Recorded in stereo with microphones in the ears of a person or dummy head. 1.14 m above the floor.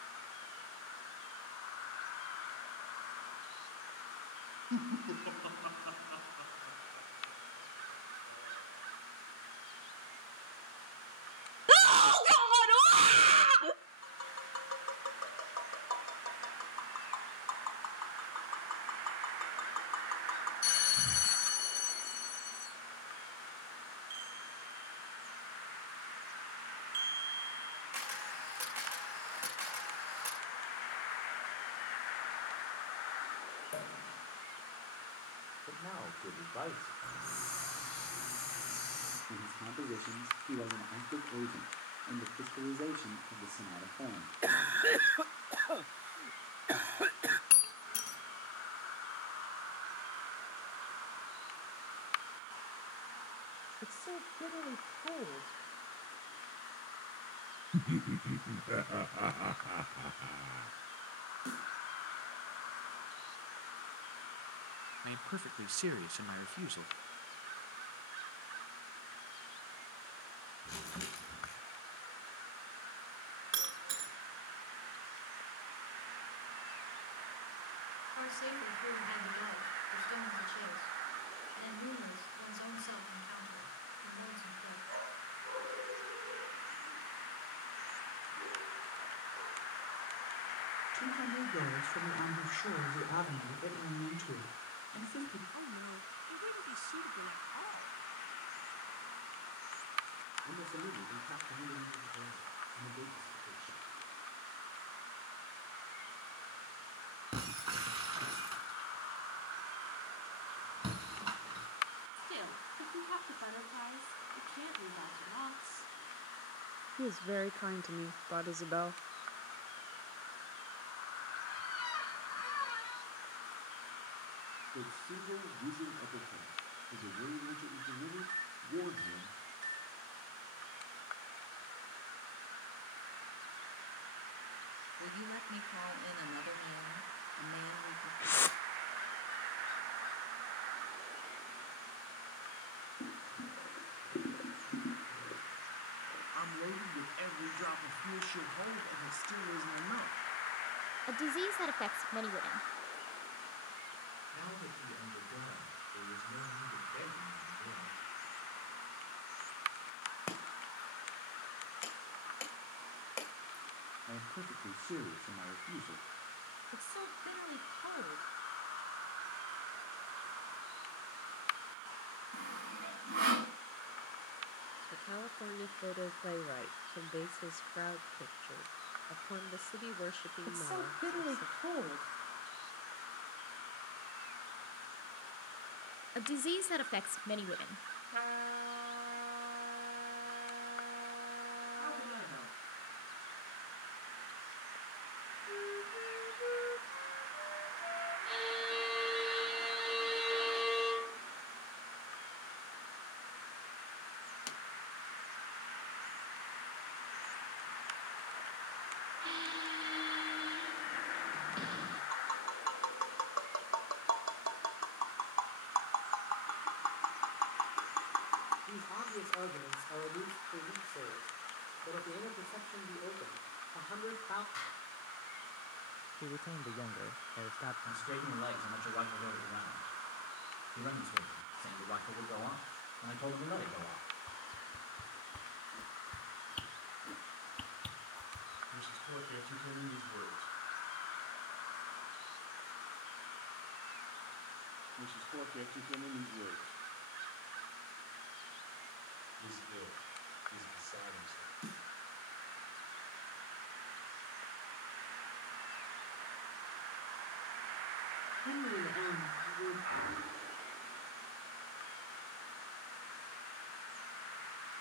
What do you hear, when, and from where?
4.7 s laughter: 60° right (ahead or behind), 1.6 m; by 8.8 s 55° right (ahead or behind), 4.5 m
11.7 s a scream: 30° right (ahead or behind), 0.6 m
14.0 s tapping: 85° left, 5.5 m
20.6 s a bell: 60° left (ahead or behind), 1.6 m
24.1 s a chime: 50° right (ahead or behind), 1.5 m
27.9 s a camera shutter: 10° right (ahead or behind), 7 m
33.7 s a pop: 50° left (ahead or behind), 0.6 m
35.7 s a man speaking: 5° left (ahead or behind), 4.5 m
37.0 s a hiss: centre (ahead or behind), 4.5 m
39.3 s a man speaking: 10° right (ahead or behind), 3.5 m
44.4 s a cough: 15° right (ahead or behind), 0.5 m
47.5 s breaking glass: 55° left (ahead or behind), 1.6 m
53.8 s a woman speaking: 20° left (ahead or behind), 1.5 m
57.7 s laughter: 25° right (ahead or behind), 0.8 m
61.5 s a snare drum: 45° right (ahead or behind), 7.5 m
65.0 s a man speaking: 80° right, 0.5 m
70.7 s crumpling: 15° left (ahead or behind), 5.5 m
73.5 s breaking glass: 70° right (ahead or behind), 2.5 m
78.2 s a woman speaking: 85° left, 5.5 m
84.9 s a dog barking: 55° right (ahead or behind), 7.5 m
90.9 s a woman speaking: 45° left (ahead or behind), 3 m
95.5 s a woman speaking: 80° right, 0.6 m
100.5 s a man speaking: 40° right (ahead or behind), 4.5 m
107.3 s breaking glass: 25° right (ahead or behind), 1.7 m
112.2 s a woman speaking: 70° right (ahead or behind), 2.5 m
117.0 s a woman speaking: 20° right (ahead or behind), 0.5 m
121.5 s a squeak: 20° left (ahead or behind), 1.2 m
124.7 s a man speaking: 40° right (ahead or behind), 2 m
128.3 s a microwave: 45° right (ahead or behind), 3 m
135.0 s a woman speaking: 85° right, 1.7 m
138.2 s a whoosh: 10° left (ahead or behind), 0.8 m
143.0 s boiling: 40° left (ahead or behind), 1.5 m
146.3 s a man speaking: 60° right (ahead or behind), 1.7 m
151.1 s a woman speaking: centre (ahead or behind), 0.7 m
154.3 s a man speaking: 70° left (ahead or behind), 4 m
160.3 s chopping: 10° left (ahead or behind), 1.9 m
164.1 s a man speaking: 10° right (ahead or behind), 3 m
166.7 s a woman speaking: 65° right (ahead or behind), 1.1 m
172.3 s sawing: 50° right (ahead or behind), 9 m
174.9 s a woman speaking: 30° left (ahead or behind), 1.0 m
180.5 s a woman speaking: 25° right (ahead or behind), 2 m
186.2 s a woman speaking: 45° left (ahead or behind), 0.7 m
188.1 s a trumpet: 50° right (ahead or behind), 2.5 m
191.8 s a man speaking: 50° right (ahead or behind), 9 m
195.5 s a flute: 45° left (ahead or behind), 1.4 m
198.3 s a violin: centre (ahead or behind), 2.5 m
204.5 s a pop: 80° left, 1.5 m
209.2 s a squeak: 25° right (ahead or behind), 1.4 m
212.1 s tapping: 85° right, 1.8 m
218.7 s a man speaking: 25° left (ahead or behind), 4 m
224.5 s a clap: 70° left (ahead or behind), 4.5 m
226.2 s a man speaking: 20° left (ahead or behind), 0.7 m
227.8 s a man speaking: 35° left (ahead or behind), 5.5 m
234.3 s a whoosh: 5° left (ahead or behind), 1.3 m
238.7 s a man speaking: 85° right, 6 m
245.0 s a man speaking: 35° right (ahead or behind), 2 m
249.4 s a man speaking: 55° right (ahead or behind), 4 m
251.6 s a snare drum: 60° right (ahead or behind), 9.5 m
258.4 s a woman speaking: 55° left (ahead or behind), 2.5 m
259.9 s a clunk: 65° right (ahead or behind), 8.5 m